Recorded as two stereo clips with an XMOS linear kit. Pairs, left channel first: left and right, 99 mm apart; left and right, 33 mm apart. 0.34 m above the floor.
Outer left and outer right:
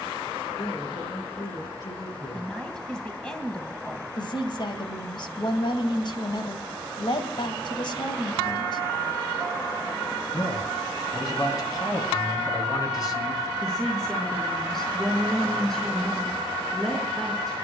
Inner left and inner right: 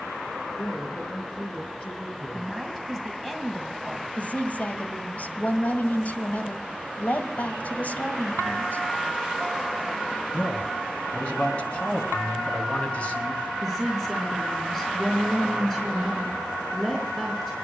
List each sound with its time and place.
0.6 s a woman speaking: 45° left (ahead or behind), 6 m
2.3 s a woman speaking: 10° left (ahead or behind), 2.5 m
4.2 s a woman speaking: 55° left (ahead or behind), 1.9 m
10.3 s a man speaking: 40° left (ahead or behind), 4 m
13.6 s a woman speaking: 5° left (ahead or behind), 5 m